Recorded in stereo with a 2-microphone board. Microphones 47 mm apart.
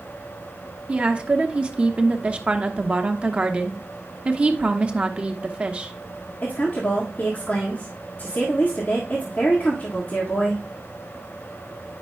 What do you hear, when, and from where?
0.9 s a woman speaking: 25° right (ahead or behind), 1.0 m
6.4 s a woman speaking: 40° left (ahead or behind), 1.5 m